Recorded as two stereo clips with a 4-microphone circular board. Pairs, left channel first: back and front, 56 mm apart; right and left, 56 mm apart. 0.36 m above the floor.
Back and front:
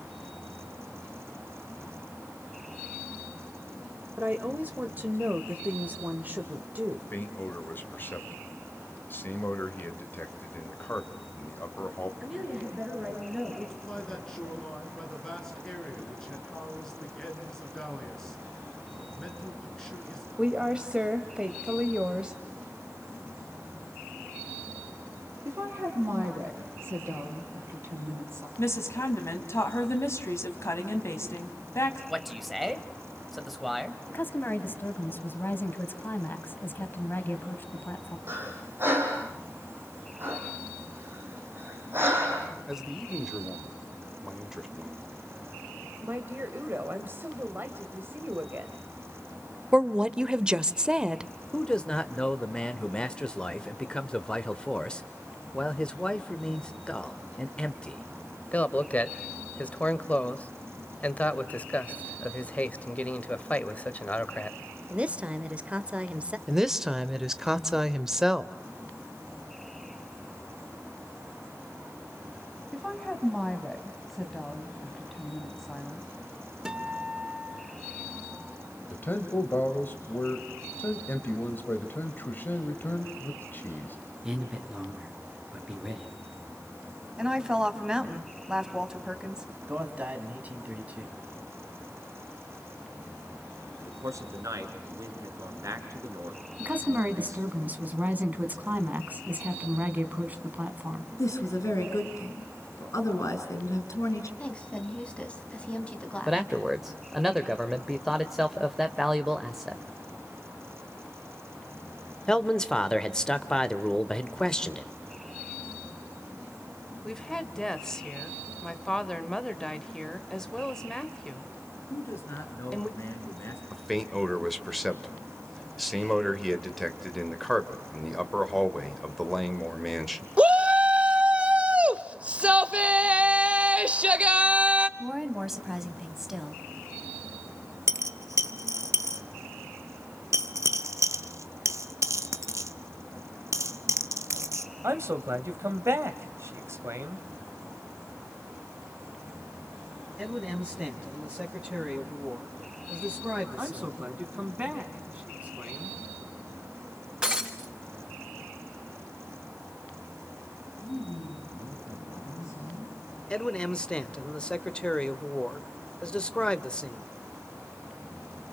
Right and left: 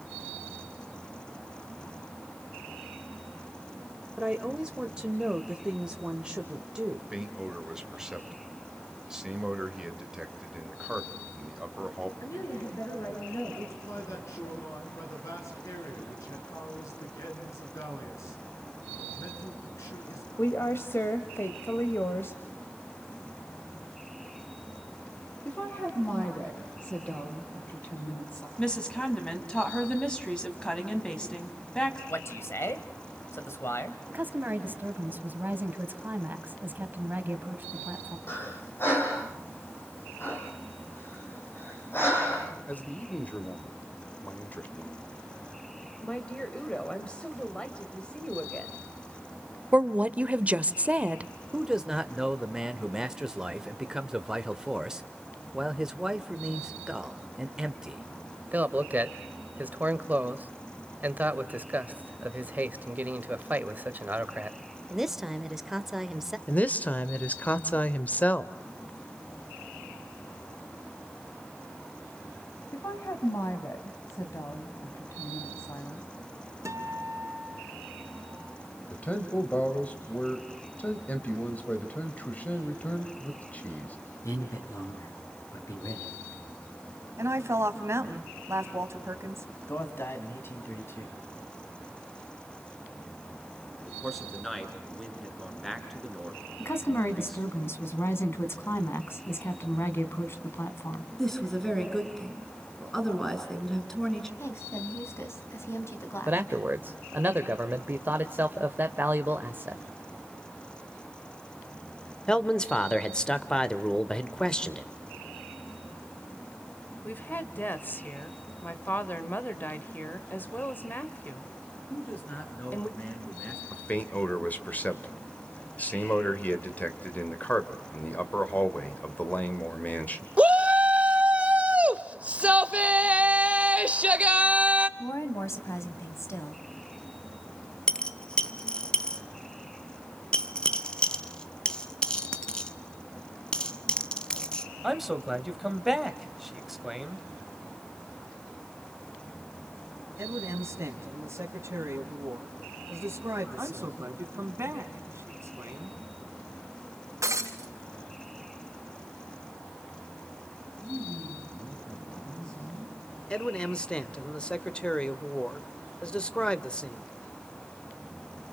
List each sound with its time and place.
4.2 s a woman speaking: 25° left, 1.4 m
6.9 s a man speaking: 165° left, 1.9 m
12.2 s a woman speaking: 80° right, 5.5 m
13.6 s a man speaking: 100° right, 5.5 m
20.4 s a woman speaking: 65° right, 1.4 m
25.4 s a woman speaking: 40° right, 9 m
28.6 s a woman speaking: 160° right, 3 m
32.1 s a man speaking: 90° right, 1.8 m
34.1 s a woman speaking: 135° left, 2 m
38.3 s breathing: 45° right, 6 m
42.7 s a man speaking: 75° right, 1.3 m
46.0 s a woman speaking: 30° right, 1.8 m
49.7 s a woman speaking: 55° left, 0.9 m
51.5 s a man speaking: 145° left, 0.8 m
58.5 s a man speaking: 130° left, 1.2 m
64.9 s a woman speaking: 15° left, 1.1 m
66.5 s a woman speaking: 75° right, 1.0 m
72.7 s a woman speaking: 90° right, 2 m
76.7 s a guitar: 80° left, 4 m
78.9 s a man speaking: 140° right, 2.0 m
84.2 s a man speaking: 75° right, 5.5 m
87.2 s a woman speaking: 75° left, 2.5 m
89.7 s a man speaking: 60° right, 2.5 m
93.8 s a man speaking: 5° right, 3.5 m
96.6 s a woman speaking: 55° right, 2.5 m
101.2 s a woman speaking: 170° right, 5.5 m
104.4 s a woman speaking: 115° right, 2 m
106.3 s a man speaking: 80° left, 1.0 m
112.3 s a man speaking: 130° right, 1.1 m
117.0 s a woman speaking: 105° right, 1.5 m
121.9 s a man speaking: 140° right, 5.5 m
123.7 s a man speaking: 90° right, 1.6 m
130.4 s a shout: 45° left, 1.0 m
135.0 s a woman speaking: 80° right, 2 m
137.9 s a dropped coin: 20° right, 0.7 m
144.8 s a man speaking: 5° left, 1.6 m
150.2 s a man speaking: 65° left, 2 m
153.6 s a man speaking: 60° left, 3.5 m
157.2 s breaking glass: 70° left, 3.5 m
160.8 s a man speaking: 155° right, 8.5 m
163.3 s a man speaking: 135° right, 0.9 m